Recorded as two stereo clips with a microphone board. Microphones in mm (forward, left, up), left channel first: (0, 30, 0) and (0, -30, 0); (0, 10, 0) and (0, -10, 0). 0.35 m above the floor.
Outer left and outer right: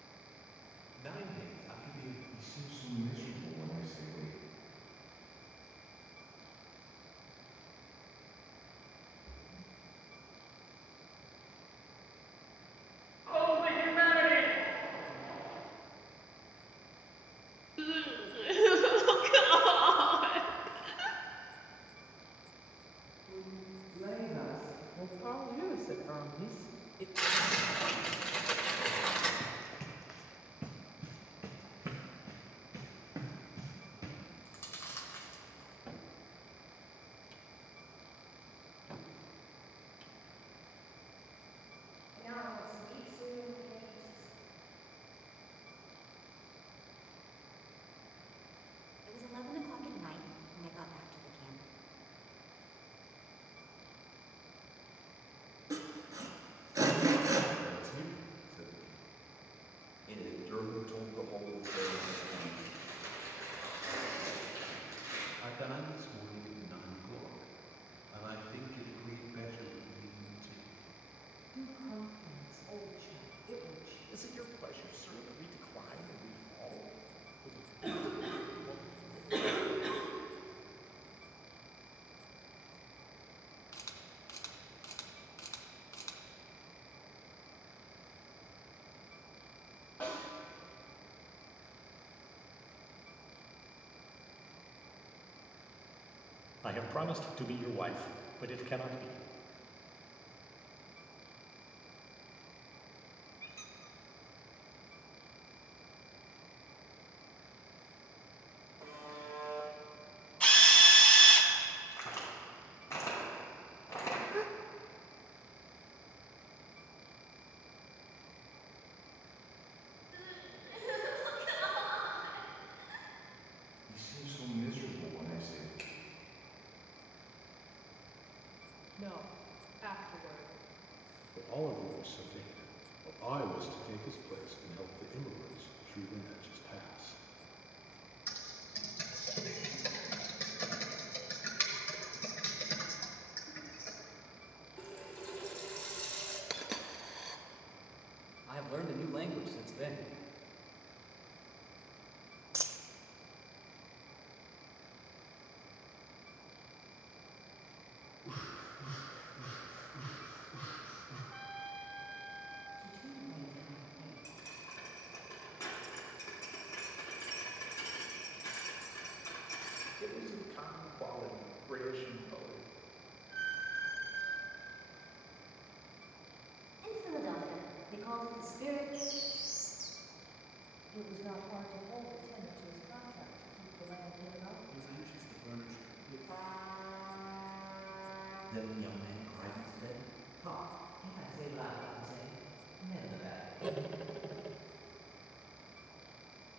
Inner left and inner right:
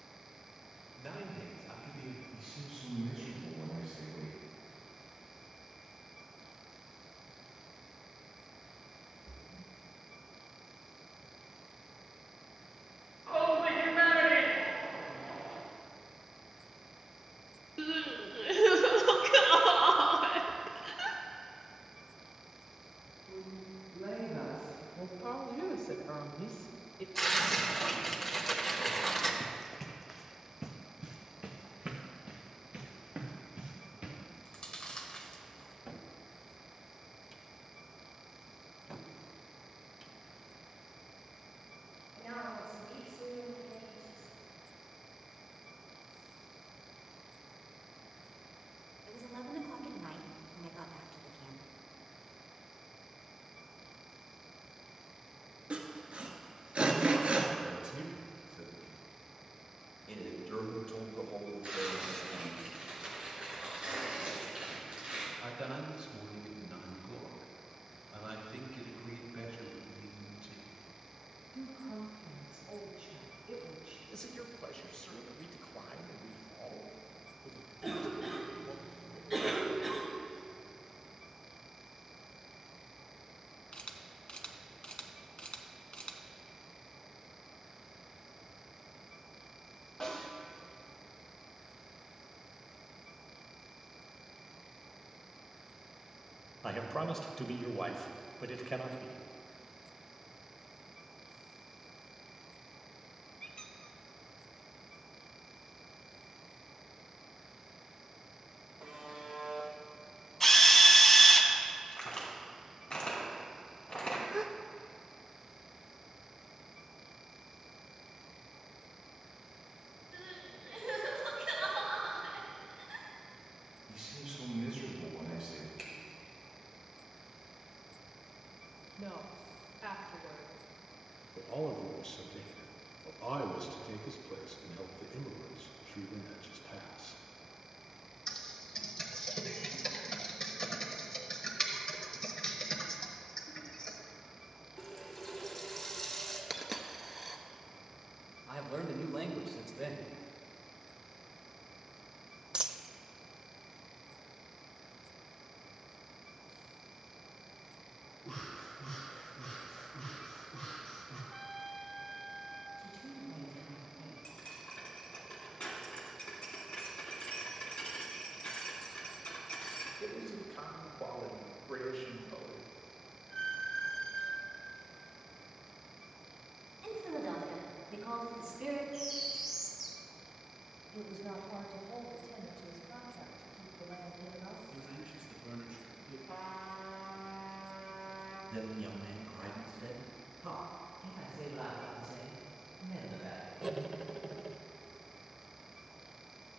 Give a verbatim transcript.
Nine days after the You seem so miserable when I say wait. Holy humanity! Oh, God! Leivas, vou call you, said Aramis. It And now I want some beef stew and mac and cheese. It was eleven o'clock at night when I got back to the camp. "Are you asleep?" said the king. And Dermot told the whole affair to Sweyn. I dined this morning at nine o'clock, and I think it agreed better with me than tea. Do come, Kings, old chap. It will Is it your pleasure, sir, that we decline and we fall? For the beautiful woman wins. I have promised to be your wife, but it cannot be. You seem so miserable when I say No, afterward. For Oliver was so taken, while I was to take his place and help the immigrants through the Natchez Pass. I have learned a new language since then. Teach me to play the tambourine. It is of common quality, British and poetry. In Philadelphia, they called it the spirit. It was not hard to hold the tenant to his contract to keep the land paid off. He was anxious to furnish complete. The young man cried instead. Pop, can't I say what I've got to say? Never the bad.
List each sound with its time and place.
1.0 s a man speaking: 10° right (ahead or behind), 1.0 m; by 2.2 s 50° left (ahead or behind), 1.8 m
2.3 s a man speaking: 5° right (ahead or behind), 2.5 m
9.3 s a splash: 15° left (ahead or behind), 1.0 m
13.3 s a shout: 30° left (ahead or behind), 4 m
17.8 s crying: 10° right (ahead or behind), 1.1 m
23.3 s a woman speaking: 60° right (ahead or behind), 3.5 m
24.9 s a woman speaking: 40° left (ahead or behind), 1.1 m
27.1 s tearing paper: 10° left (ahead or behind), 1.4 m
29.4 s running footsteps: 20° left (ahead or behind), 1.0 m; by 34.1 s 70° right (ahead or behind), 2.5 m
34.5 s chewing: 45° left (ahead or behind), 0.9 m
35.9 s a cupboard door: 20° right (ahead or behind), 0.6 m
42.1 s a woman speaking: 25° left (ahead or behind), 2.5 m
49.1 s a woman speaking: 5° right (ahead or behind), 1.1 m
55.7 s sawing: 85° right, 1.1 m
57.6 s a man speaking: 50° right (ahead or behind), 2 m
60.1 s a man speaking: 40° left (ahead or behind), 1.5 m
61.6 s tearing paper: 55° right (ahead or behind), 3.5 m
65.4 s a man speaking: 50° right (ahead or behind), 1.9 m
71.5 s a woman speaking: 55° right (ahead or behind), 1.7 m
74.1 s a man speaking: 40° left (ahead or behind), 1.1 m
77.8 s a cough: 15° right (ahead or behind), 1.7 m
83.7 s a camera shutter: 65° left (ahead or behind), 0.8 m
90.0 s a snare drum: 30° left (ahead or behind), 1.9 m
96.6 s a man speaking: 15° left (ahead or behind), 1.1 m
103.4 s a squeak: 55° left (ahead or behind), 0.6 m
108.8 s a buzzer: 50° right (ahead or behind), 2 m
110.4 s a drill: 20° left (ahead or behind), 1.0 m
111.9 s a crack: 55° left (ahead or behind), 2.5 m
114.3 s a gasp: 35° right (ahead or behind), 0.6 m
120.1 s crying: 60° right (ahead or behind), 3 m
123.9 s a man speaking: 35° right (ahead or behind), 2 m
125.8 s a finger snap: 5° right (ahead or behind), 2.5 m
129.0 s a woman speaking: 20° right (ahead or behind), 1.1 m
131.3 s a man speaking: 35° left (ahead or behind), 1.0 m
138.3 s typing on a keyboard: 40° left (ahead or behind), 1.3 m
144.8 s a running tap: 25° left (ahead or behind), 1.4 m
146.5 s a dropped coin: centre (ahead or behind), 0.8 m
148.5 s a man speaking: centre (ahead or behind), 1.3 m
152.5 s a dropped coin: 50° right (ahead or behind), 0.5 m
158.2 s breathing: 25° left (ahead or behind), 2.5 m
161.3 s a trumpet: 15° left (ahead or behind), 0.6 m
162.8 s a woman speaking: 25° left (ahead or behind), 2 m
164.2 s cutlery clinking: 60° left (ahead or behind), 2 m
170.0 s a man speaking: 15° left (ahead or behind), 1.6 m
173.3 s a squeak: 50° left (ahead or behind), 1.3 m
176.8 s a woman speaking: 45° right (ahead or behind), 3 m
178.9 s a bird: 20° right (ahead or behind), 1.5 m
180.9 s a woman speaking: 25° left (ahead or behind), 2.5 m
184.7 s a man speaking: 65° right (ahead or behind), 3 m
186.3 s a trumpet: 75° left (ahead or behind), 1.5 m
188.5 s a man speaking: 65° right (ahead or behind), 3.5 m
191.0 s a man speaking: 30° right (ahead or behind), 2 m
193.6 s cutlery clinking: 20° right (ahead or behind), 0.5 m